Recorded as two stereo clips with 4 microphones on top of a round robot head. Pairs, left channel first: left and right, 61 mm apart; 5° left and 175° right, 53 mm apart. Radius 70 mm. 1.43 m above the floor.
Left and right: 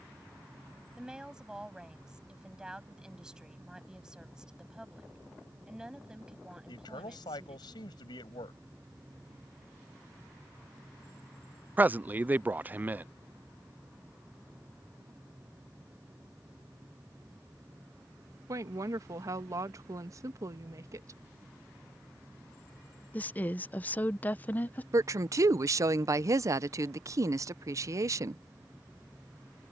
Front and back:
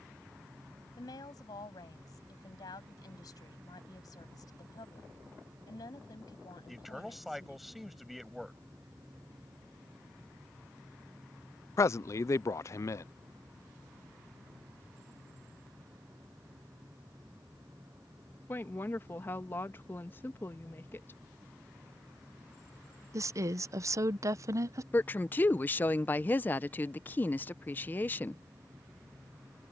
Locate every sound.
1.0 s a woman speaking: 15° right
6.7 s a man speaking: 100° left
11.8 s a man speaking: 30° right
18.5 s a woman speaking: 55° right
23.1 s a woman speaking: 155° left
24.9 s a woman speaking: 55° right